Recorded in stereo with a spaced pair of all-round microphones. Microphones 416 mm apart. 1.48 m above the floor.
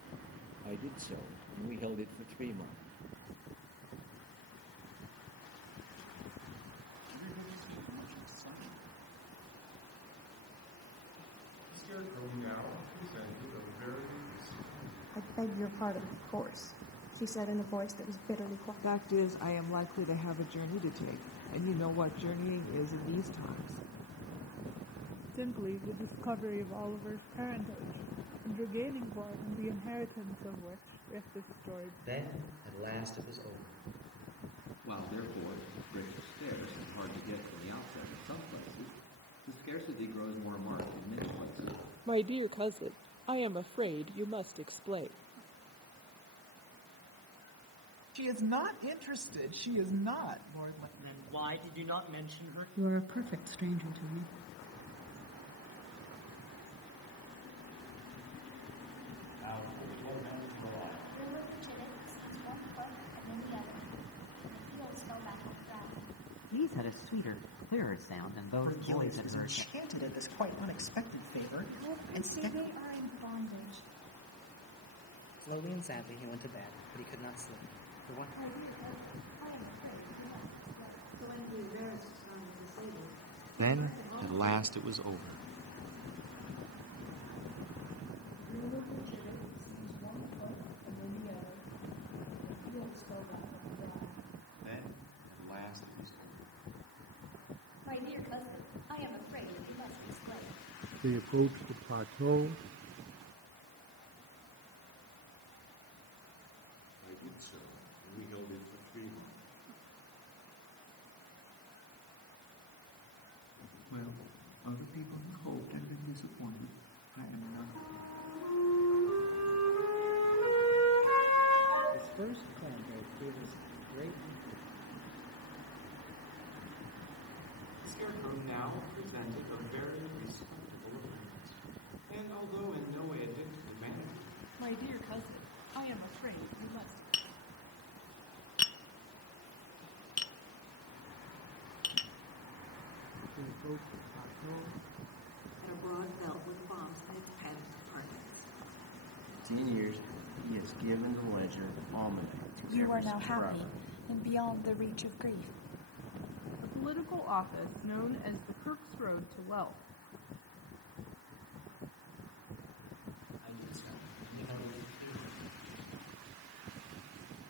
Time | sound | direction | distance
0.6 | a man speaking | 20° right (ahead or behind) | 1.6 m
7.1 | a man speaking | 75° right (ahead or behind) | 3 m
11.7 | a man speaking | 30° right (ahead or behind) | 8 m
15.1 | a woman speaking | 10° left (ahead or behind) | 2 m
18.8 | a woman speaking | 50° left (ahead or behind) | 0.6 m
25.3 | a woman speaking | 5° right (ahead or behind) | 0.6 m
32.1 | a man speaking | 25° right (ahead or behind) | 5.5 m
34.9 | a man speaking | 40° left (ahead or behind) | 3 m
40.7 | footsteps | 20° right (ahead or behind) | 8 m
42.1 | a woman speaking | 15° right (ahead or behind) | 0.5 m
48.1 | a woman speaking | 65° right (ahead or behind) | 1.2 m
51.0 | a woman speaking | 50° right (ahead or behind) | 2.0 m
52.8 | a woman speaking | 30° right (ahead or behind) | 1.7 m
59.4 | a man speaking | 75° right (ahead or behind) | 10 m
61.0 | a woman speaking | 85° right | 5 m
66.5 | a man speaking | 60° left (ahead or behind) | 1.0 m
68.6 | a man speaking | 80° left | 2.5 m
71.7 | a woman speaking | 65° right (ahead or behind) | 1.6 m
75.4 | a man speaking | 20° left (ahead or behind) | 1.6 m
78.4 | a woman speaking | 60° left (ahead or behind) | 3.5 m
81.1 | a woman speaking | 30° right (ahead or behind) | 4 m
83.6 | a man speaking | 50° right (ahead or behind) | 0.6 m
88.4 | a woman speaking | 25° left (ahead or behind) | 3.5 m
94.6 | a man speaking | 75° right (ahead or behind) | 4 m
97.8 | a woman speaking | 75° right (ahead or behind) | 5.5 m
101.0 | a man speaking | 30° right (ahead or behind) | 0.5 m
107.0 | a man speaking | 35° left (ahead or behind) | 5 m
113.9 | a man speaking | 50° left (ahead or behind) | 3 m
117.8 | a flute | 40° right (ahead or behind) | 6 m
121.9 | a man speaking | 25° right (ahead or behind) | 1.6 m
127.8 | a man speaking | 45° right (ahead or behind) | 5.5 m
134.6 | a woman speaking | 55° left (ahead or behind) | 2.5 m
137.1 | tapping | 35° left (ahead or behind) | 0.6 m
143.4 | a man speaking | 45° right (ahead or behind) | 1.3 m
145.6 | a woman speaking | 45° left (ahead or behind) | 4 m
149.3 | a man speaking | 55° right (ahead or behind) | 2 m
152.7 | a woman speaking | 80° left | 0.9 m
156.6 | a woman speaking | 55° left (ahead or behind) | 0.8 m
163.4 | a man speaking | 75° left (ahead or behind) | 7.5 m